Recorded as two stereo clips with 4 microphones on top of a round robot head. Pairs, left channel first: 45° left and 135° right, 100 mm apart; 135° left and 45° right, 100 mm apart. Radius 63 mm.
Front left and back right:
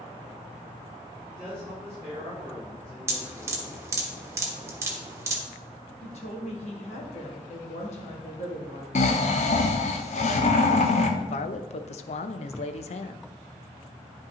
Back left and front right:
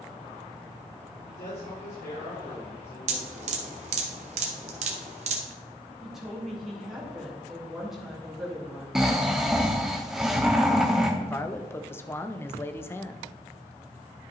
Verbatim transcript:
He does help us bear our burdens. He told me he had been in one time a little one. Violet put the swan in his lady's hand.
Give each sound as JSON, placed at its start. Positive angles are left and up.
{"t": 1.2, "sound": "a man speaking", "azimuth_deg": 125, "distance_m": 4.5}
{"t": 3.1, "sound": "dripping", "azimuth_deg": -70, "distance_m": 1.1}
{"t": 6.0, "sound": "a woman speaking", "azimuth_deg": 45, "distance_m": 2.5}
{"t": 8.9, "sound": "snoring", "azimuth_deg": 40, "distance_m": 0.7}
{"t": 11.2, "sound": "a man speaking", "azimuth_deg": 65, "distance_m": 0.6}